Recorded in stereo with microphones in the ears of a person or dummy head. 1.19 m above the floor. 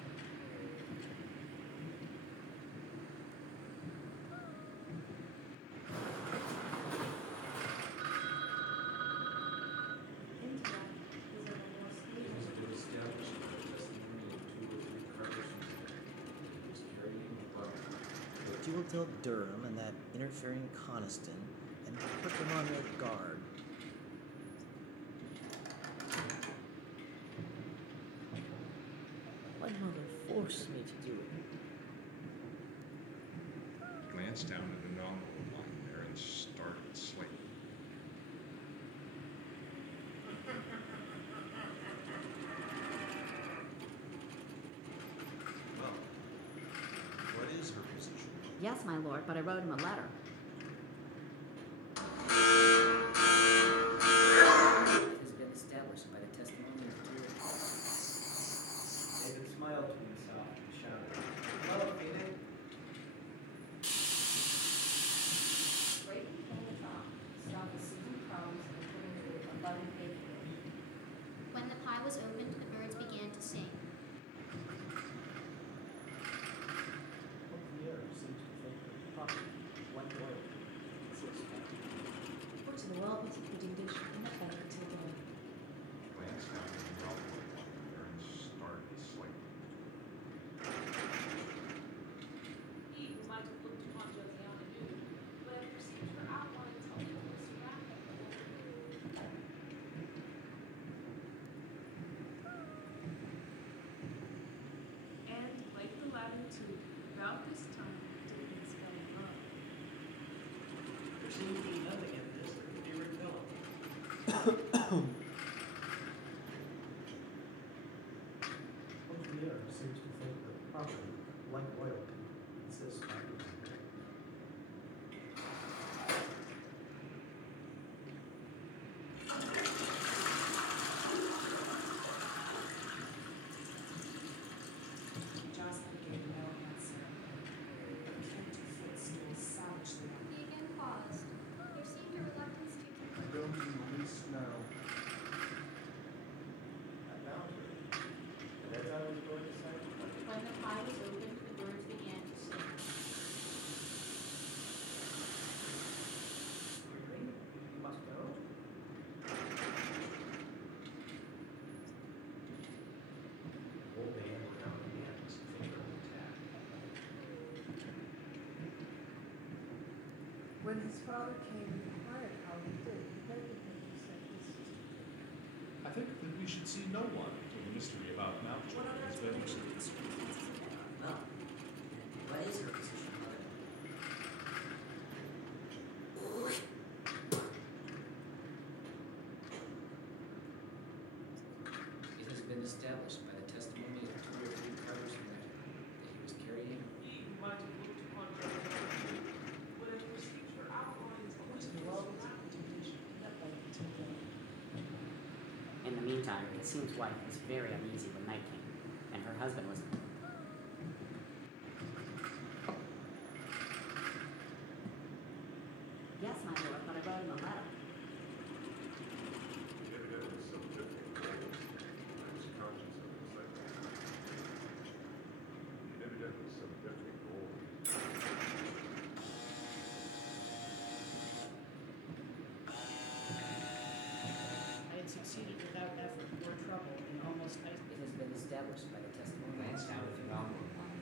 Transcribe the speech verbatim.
Dual tilt Durham and that interfering Coniston, and put them on their guard. My mother forced me to do it. Glanced down at the nominal line there and started slightly. Well, what is her position? Yes, my lord, but I wrote him a letter. It has been established by the testimony of two witnesses. David smiled to himself and shouted, "Hello, Phoenix." Right before the top, stop the seasoned crumbs and put into a budding bakery. When the pie was opened, the birds began to sing. What's in the world with a pudding dish and a better till dawn? Glanced down at the Broadway there and started slightly. He who might have looked upon Josiana nude, but I perceived her outline and told him it was rapid. And like the latter too, about this time, David fell in love. There seemed to be nothing in this that could be repellent. One from the air seems to think that property, like loyalty, insists on using it. Jocelyn gave no answer. The empty footstool savagely on He again paused. There seemed a reluctance to I don't in the least know. I found her. And as I was going to say, when the pie was opened, the birds began to sing. Really? You must go? Old man were down in the end, his finger on the tap. When his father came and inquired how he did, he begged him to send his sister. I think that we should see no one until the mystery about Mountjoy has been explained. Well, what is her position, mother? It has been established by the testimony of two or three brothers who met him that he was carrying. He who might have looked upon Josiana would have perceived her outlines. What's in the world with the division? That way until then. In the meantime, Cassim's wife was very uneasy when night came, and her husband was. Yes, my lord, but I wrote him a letter. Evidently some different goals. I was conscious of the second. Evidently some different goals. I had succeeded without effort or trouble in almost. It has been established by the testimony. Glanced down at the nominal line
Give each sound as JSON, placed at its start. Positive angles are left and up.
{"t": 5.9, "sound": "footsteps", "side_deg": 10, "distance_m": 3.5}
{"t": 8.0, "sound": "a phone ringing", "side_deg": -60, "distance_m": 1.0}
{"t": 10.1, "sound": "a woman speaking", "side_deg": -40, "distance_m": 1.9}
{"t": 12.2, "sound": "a man speaking", "side_deg": -70, "distance_m": 1.7}
{"t": 18.6, "sound": "a man speaking", "side_deg": -20, "distance_m": 0.5}
{"t": 25.4, "sound": "a microwave", "side_deg": -90, "distance_m": 1.5}
{"t": 29.6, "sound": "a man speaking", "side_deg": -45, "distance_m": 0.6}
{"t": 34.0, "sound": "a man speaking", "side_deg": 45, "distance_m": 0.9}
{"t": 40.2, "sound": "laughter", "side_deg": -5, "distance_m": 3.0}
{"t": 45.7, "sound": "a man speaking", "side_deg": 45, "distance_m": 0.9}
{"t": 48.6, "sound": "a woman speaking", "side_deg": 0, "distance_m": 0.7}
{"t": 52.0, "sound": "an alarm", "side_deg": 70, "distance_m": 0.9}
{"t": 55.1, "sound": "a man speaking", "side_deg": 45, "distance_m": 1.1}
{"t": 57.4, "sound": "writing", "side_deg": 15, "distance_m": 0.8}
{"t": 59.2, "sound": "a man speaking", "side_deg": 45, "distance_m": 3.0}
{"t": 63.8, "sound": "frying", "side_deg": 5, "distance_m": 3.5}
{"t": 66.0, "sound": "a woman speaking", "side_deg": 15, "distance_m": 3.5}
{"t": 71.5, "sound": "a woman speaking", "side_deg": 60, "distance_m": 1.1}
{"t": 77.5, "sound": "a man speaking", "side_deg": -5, "distance_m": 1.6}
{"t": 82.7, "sound": "a woman speaking", "side_deg": -50, "distance_m": 0.8}
{"t": 86.0, "sound": "a man speaking", "side_deg": 5, "distance_m": 1.9}
{"t": 92.9, "sound": "a woman speaking", "side_deg": 25, "distance_m": 2.5}
{"t": 99.2, "sound": "a whoosh", "side_deg": 65, "distance_m": 1.9}
{"t": 105.3, "sound": "a woman speaking", "side_deg": 80, "distance_m": 1.6}
{"t": 111.2, "sound": "a man speaking", "side_deg": -40, "distance_m": 2.5}
{"t": 114.3, "sound": "a cough", "side_deg": 25, "distance_m": 0.5}
{"t": 119.1, "sound": "a man speaking", "side_deg": 5, "distance_m": 2.5}
{"t": 125.4, "sound": "a sliding door", "side_deg": 55, "distance_m": 1.8}
{"t": 129.1, "sound": "a toilet flushing", "side_deg": 85, "distance_m": 0.9}
{"t": 135.5, "sound": "a woman speaking", "side_deg": 35, "distance_m": 2.5}
{"t": 140.3, "sound": "a woman speaking", "side_deg": -75, "distance_m": 1.8}
{"t": 143.2, "sound": "a man speaking", "side_deg": 15, "distance_m": 1.5}
{"t": 147.1, "sound": "a man speaking", "side_deg": -10, "distance_m": 2.5}
{"t": 150.3, "sound": "a woman speaking", "side_deg": 10, "distance_m": 2.5}
{"t": 152.8, "sound": "frying", "side_deg": 5, "distance_m": 0.8}
{"t": 156.9, "sound": "a man speaking", "side_deg": -20, "distance_m": 1.6}
{"t": 163.8, "sound": "a man speaking", "side_deg": 20, "distance_m": 3.5}
{"t": 170.6, "sound": "a woman speaking", "side_deg": -10, "distance_m": 1.7}
{"t": 175.8, "sound": "a man speaking", "side_deg": 30, "distance_m": 1.2}
{"t": 178.7, "sound": "a woman speaking", "side_deg": -60, "distance_m": 1.3}
{"t": 181.0, "sound": "a man speaking", "side_deg": 60, "distance_m": 2.5}
{"t": 186.2, "sound": "throat clearing", "side_deg": 20, "distance_m": 0.8}
{"t": 192.2, "sound": "a man speaking", "side_deg": -55, "distance_m": 1.7}
{"t": 197.0, "sound": "a woman speaking", "side_deg": 20, "distance_m": 5.0}
{"t": 201.5, "sound": "a woman speaking", "side_deg": -20, "distance_m": 2.5}
{"t": 205.8, "sound": "a man speaking", "side_deg": -10, "distance_m": 1.3}
{"t": 209.9, "sound": "a thud", "side_deg": -5, "distance_m": 0.7}
{"t": 216.2, "sound": "a woman speaking", "side_deg": 5, "distance_m": 1.4}
{"t": 219.8, "sound": "a man speaking", "side_deg": -45, "distance_m": 1.9}
{"t": 225.8, "sound": "a man speaking", "side_deg": 10, "distance_m": 1.7}
{"t": 227.8, "sound": "keys jangling", "side_deg": -20, "distance_m": 4.0}
{"t": 229.2, "sound": "a camera shutter", "side_deg": 50, "distance_m": 1.0}
{"t": 234.9, "sound": "a man speaking", "side_deg": 30, "distance_m": 1.1}
{"t": 237.9, "sound": "a man speaking", "side_deg": 0, "distance_m": 1.8}
{"t": 239.5, "sound": "a man speaking", "side_deg": 15, "distance_m": 3.5}